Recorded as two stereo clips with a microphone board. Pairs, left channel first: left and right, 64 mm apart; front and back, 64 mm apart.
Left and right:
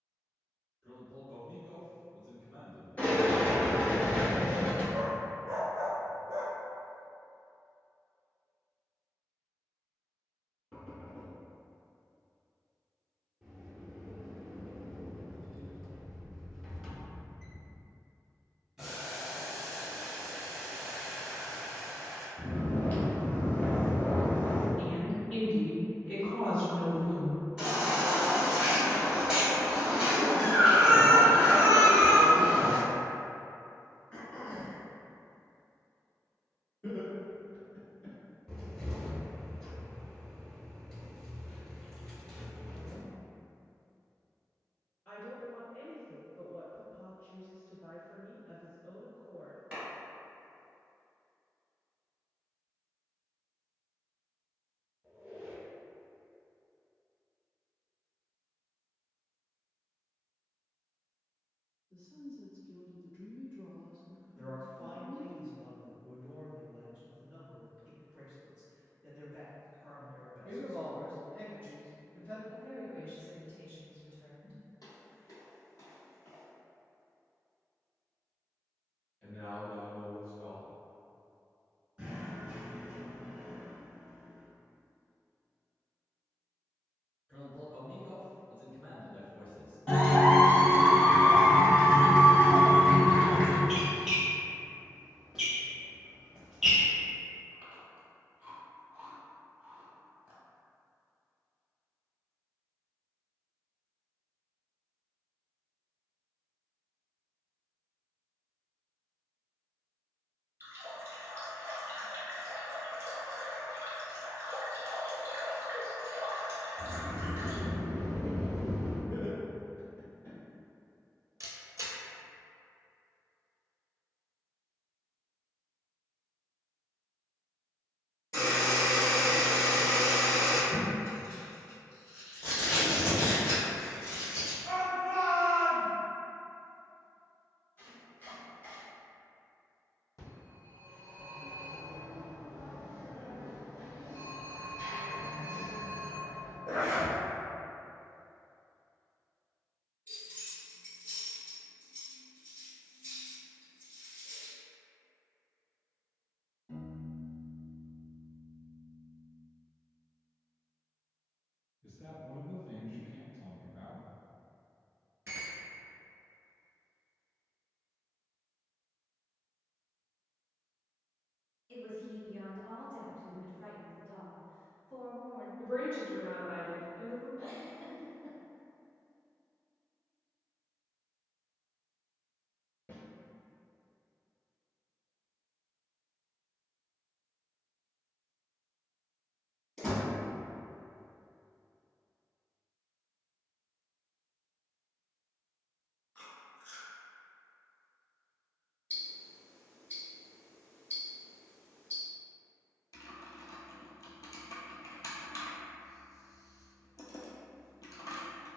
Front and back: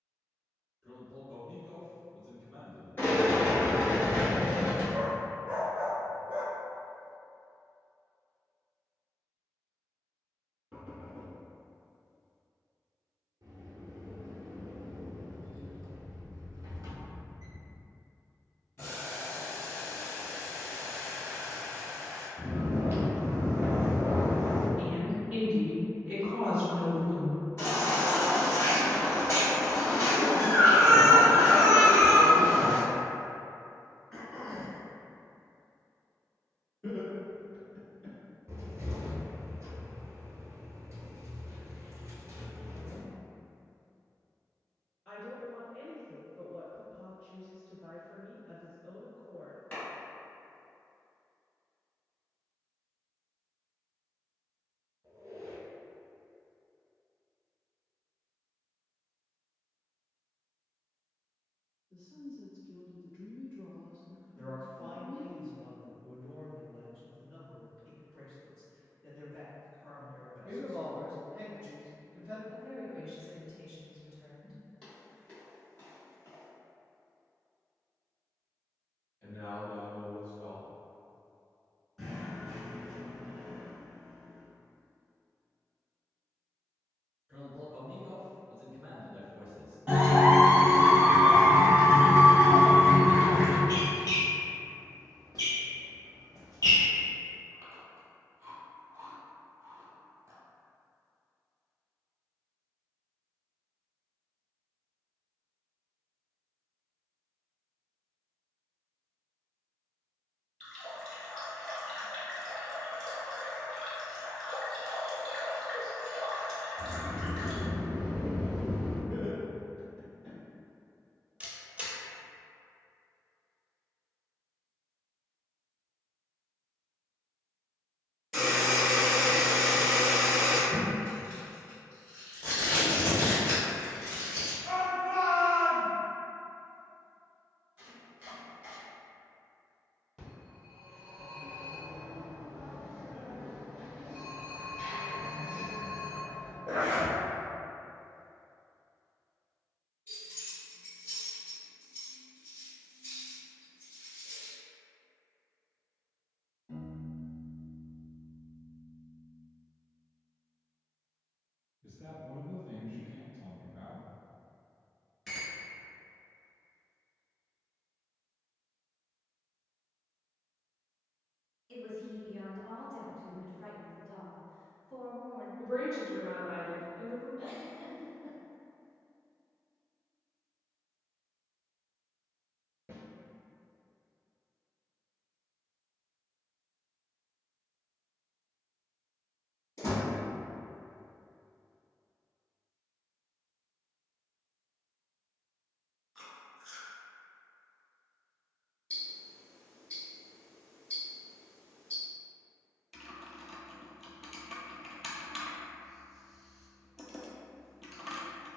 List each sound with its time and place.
0.8 s a man speaking: 55° left, 1.6 m
3.0 s a rattle: 40° left, 1.1 m
4.9 s a dog barking: 120° right, 0.5 m
10.7 s knocking: 130° left, 0.9 m
13.4 s a sliding door: 175° right, 0.6 m
18.8 s boiling: 10° right, 1.3 m
22.4 s snoring: 135° left, 0.8 m
24.8 s a woman speaking: 125° left, 1.3 m
27.6 s a baby crying: 15° right, 1.0 m
34.1 s throat clearing: 75° left, 0.9 m
36.8 s laughter: 60° left, 1.8 m
38.5 s a cupboard door: 170° left, 0.7 m
45.0 s a woman speaking: 60° left, 1.7 m
49.7 s a clap: 30° right, 1.6 m
55.0 s a squeak: 160° right, 0.9 m
61.9 s a woman speaking: 55° left, 1.9 m
64.3 s a man speaking: 60° right, 1.7 m
70.4 s a man speaking: 130° left, 1.4 m
72.5 s a woman speaking: 110° left, 1.1 m
74.8 s footsteps: 80° left, 1.3 m; by 76.5 s 35° left, 1.5 m
79.2 s a man speaking: 35° left, 1.7 m
82.0 s knocking: 85° right, 0.8 m
87.3 s a man speaking: 115° left, 1.4 m
89.9 s a clap: 140° left, 1.2 m
93.7 s a squeak: 10° right, 1.0 m
97.5 s chewing: 150° right, 0.7 m
110.6 s a running tap: 75° right, 1.0 m
116.8 s a sliding door: 80° left, 1.6 m
119.1 s laughter: 80° left, 1.4 m
121.4 s a camera shutter: 115° right, 0.5 m
128.3 s a buzzer: 90° left, 1.9 m
130.7 s tape being pulled: 50° left, 1.7 m
134.6 s a shout: 5° right, 1.8 m
137.8 s chopping: 125° left, 1.3 m
140.2 s a phone ringing: 85° left, 1.7 m
146.7 s a zipper: 60° left, 1.6 m
150.1 s keys jangling: 45° left, 1.3 m
156.7 s a piano: 40° left, 2.0 m
161.8 s a man speaking: 135° left, 1.6 m
165.3 s a clink: 90° right, 0.8 m
171.7 s a woman speaking: 75° left, 1.3 m
175.6 s a woman speaking: 85° left, 1.1 m
177.4 s a giggle: 90° left, 1.7 m
182.9 s a snare drum: 135° left, 0.7 m
189.8 s a door slam: 15° left, 1.4 m
196.2 s chewing: 85° left, 1.2 m
198.9 s ticking: 45° left, 0.8 m
202.9 s typing on a keyboard: 90° left, 0.5 m